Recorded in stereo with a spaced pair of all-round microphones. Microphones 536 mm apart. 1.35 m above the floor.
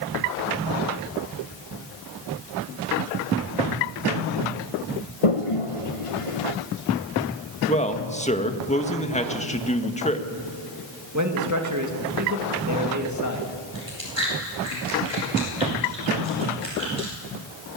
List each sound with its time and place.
5.2 s a toilet flushing: 75° left (ahead or behind), 0.7 m
7.7 s a man speaking: 10° left (ahead or behind), 1.8 m
11.1 s a man speaking: 35° right (ahead or behind), 2.5 m
13.8 s chewing: 55° right (ahead or behind), 8 m